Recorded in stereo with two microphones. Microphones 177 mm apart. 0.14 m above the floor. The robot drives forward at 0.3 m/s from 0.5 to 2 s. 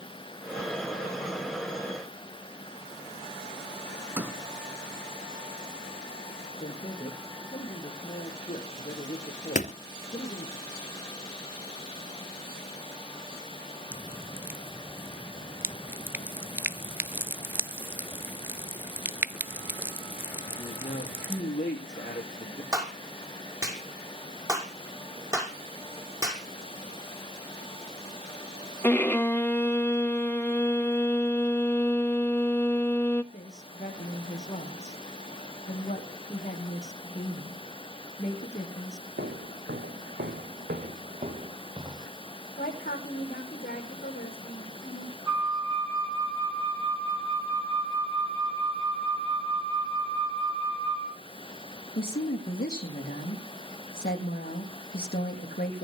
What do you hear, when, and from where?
4.2 s a sliding door: 10° right (ahead or behind), 0.9 m
6.6 s a man speaking: 40° left (ahead or behind), 4 m
9.6 s a door slam: 45° left (ahead or behind), 2.5 m
13.9 s dripping: 10° right (ahead or behind), 0.5 m
20.5 s a man speaking: 45° left (ahead or behind), 8.5 m
22.7 s a clap: 20° right (ahead or behind), 5.5 m
28.8 s a violin: 10° left (ahead or behind), 0.8 m
33.3 s a woman speaking: 40° left (ahead or behind), 6.5 m
39.2 s footsteps: 80° right, 4 m; by 42.1 s 20° right (ahead or behind), 3.5 m
42.6 s a woman speaking: 55° left (ahead or behind), 8 m
45.3 s a flute: 20° right (ahead or behind), 5 m
52.0 s a woman speaking: 55° left (ahead or behind), 5 m